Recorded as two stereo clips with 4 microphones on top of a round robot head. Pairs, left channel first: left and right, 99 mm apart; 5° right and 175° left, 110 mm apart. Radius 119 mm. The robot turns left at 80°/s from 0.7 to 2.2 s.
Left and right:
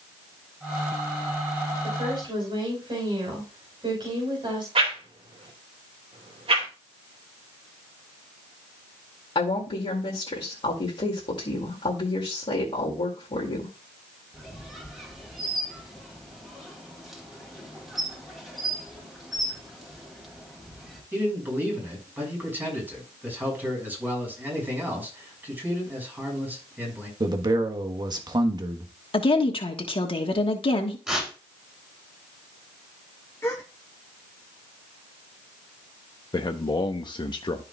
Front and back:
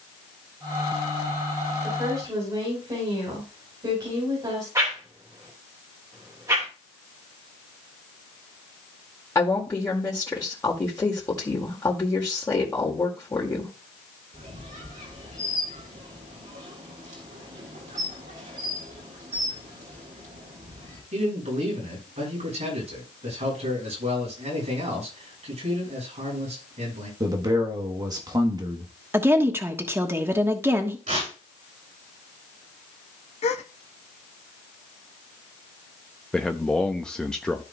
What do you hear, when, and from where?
1.8 s a woman speaking: 100° right, 4.5 m; by 4.7 s 130° right, 4.5 m
4.8 s a whoosh: 120° right, 2.5 m
9.3 s a woman speaking: 60° left, 2.5 m
14.3 s a squeak: straight behind, 2.5 m
21.1 s a man speaking: 160° right, 5 m
27.2 s a man speaking: 130° right, 1.3 m
29.1 s a woman speaking: 110° left, 1.5 m
31.1 s tearing paper: 170° right, 7 m
33.4 s a gasp: 20° left, 0.8 m
36.3 s a man speaking: 75° left, 0.9 m